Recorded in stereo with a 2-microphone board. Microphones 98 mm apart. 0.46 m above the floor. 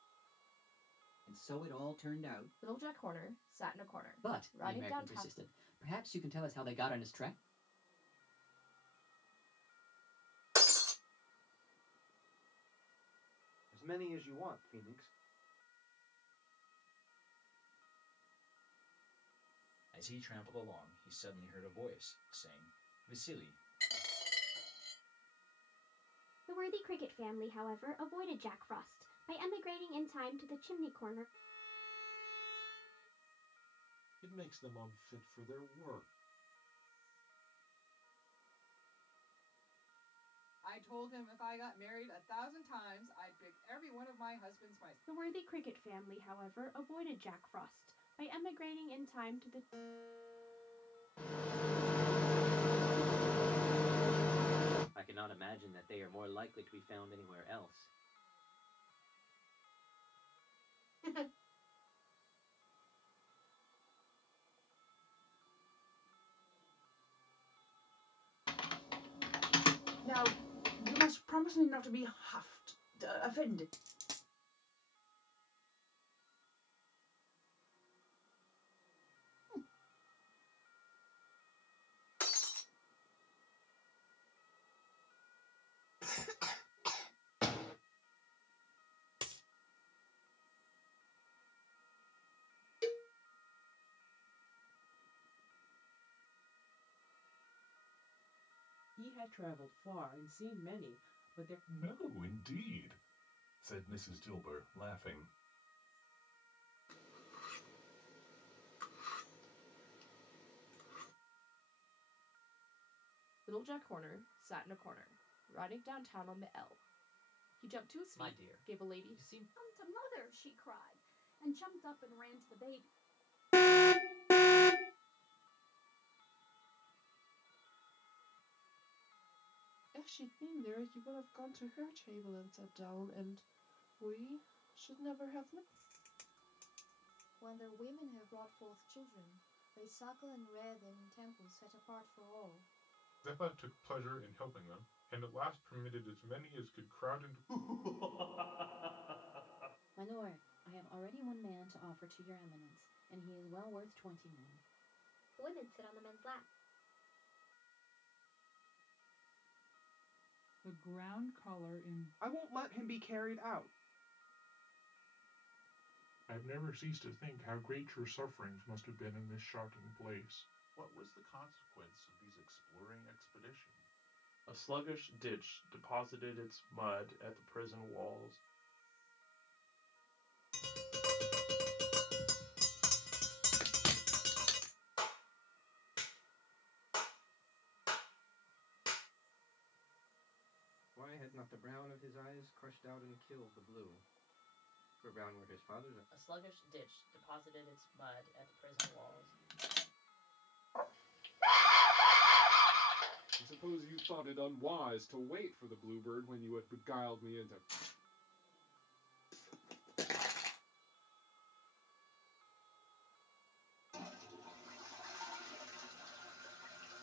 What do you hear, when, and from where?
1.3 s a man speaking: 45° left (ahead or behind), 1.2 m; by 2.5 s 15° left (ahead or behind), 1.0 m
2.6 s a woman speaking: 25° left (ahead or behind), 0.8 m
4.2 s a man speaking: 15° left (ahead or behind), 1.0 m
10.6 s breaking glass: 30° right (ahead or behind), 0.6 m
13.7 s a man speaking: 15° right (ahead or behind), 1.0 m
19.9 s a man speaking: 10° left (ahead or behind), 1.7 m
23.8 s a dropped coin: 30° left (ahead or behind), 1.2 m
26.5 s a woman speaking: 25° right (ahead or behind), 1.3 m
31.3 s a violin: 35° left (ahead or behind), 1.7 m
34.2 s a man speaking: 15° left (ahead or behind), 1.8 m
40.6 s a woman speaking: 45° left (ahead or behind), 1.7 m
45.1 s a woman speaking: 10° left (ahead or behind), 0.8 m
49.7 s a guitar: 5° left (ahead or behind), 1.0 m
51.2 s a rattle: 15° left (ahead or behind), 0.6 m
55.0 s a man speaking: 20° right (ahead or behind), 0.7 m
61.0 s a giggle: 15° left (ahead or behind), 1.5 m
68.5 s typing on a keyboard: 60° left (ahead or behind), 0.5 m
70.0 s a woman speaking: 45° left (ahead or behind), 1.8 m
73.7 s a dropped coin: 40° right (ahead or behind), 0.5 m
79.5 s a cat meowing: 40° right (ahead or behind), 0.7 m
82.2 s breaking glass: 20° left (ahead or behind), 0.7 m
86.0 s a cough: 15° left (ahead or behind), 1.0 m
87.4 s a door slam: 5° left (ahead or behind), 1.2 m
89.2 s a dropped coin: 55° right (ahead or behind), 0.7 m
92.8 s a cowbell: 10° right (ahead or behind), 1.3 m
99.0 s a woman speaking: 30° right (ahead or behind), 1.4 m
101.7 s a man speaking: 55° left (ahead or behind), 1.6 m
106.9 s cutlery clinking: 15° left (ahead or behind), 0.8 m
113.5 s a woman speaking: centre (ahead or behind), 0.8 m
118.2 s a man speaking: 50° left (ahead or behind), 1.8 m
119.6 s a woman speaking: 30° left (ahead or behind), 0.9 m
123.5 s an alarm: 25° left (ahead or behind), 0.5 m
129.9 s a woman speaking: 5° left (ahead or behind), 0.9 m
135.7 s a crack: 15° left (ahead or behind), 1.4 m
137.4 s a woman speaking: 25° left (ahead or behind), 0.9 m
143.2 s a man speaking: 10° left (ahead or behind), 1.8 m
147.5 s laughter: 15° left (ahead or behind), 1.5 m
150.0 s a woman speaking: 20° left (ahead or behind), 1.3 m
155.4 s a woman speaking: 15° left (ahead or behind), 1.2 m
160.6 s a woman speaking: 20° left (ahead or behind), 0.7 m
162.2 s a woman speaking: 20° right (ahead or behind), 0.7 m
166.3 s a man speaking: 25° left (ahead or behind), 1.8 m
170.8 s a man speaking: 25° left (ahead or behind), 1.5 m
174.5 s a man speaking: 20° right (ahead or behind), 1.1 m
180.5 s tapping: 10° left (ahead or behind), 1.2 m
183.6 s chewing: 20° left (ahead or behind), 0.9 m
185.0 s a clap: 50° left (ahead or behind), 1.3 m
191.0 s a man speaking: 50° left (ahead or behind), 1.9 m
196.1 s a man speaking: 50° left (ahead or behind), 1.7 m
198.8 s a camera shutter: centre (ahead or behind), 0.6 m
200.8 s a scream: 35° left (ahead or behind), 1.1 m
203.4 s a man speaking: 30° right (ahead or behind), 1.1 m
207.7 s tearing paper: 70° left (ahead or behind), 0.6 m
209.3 s a pop: 35° left (ahead or behind), 0.5 m
213.9 s a toilet flushing: 30° right (ahead or behind), 1.1 m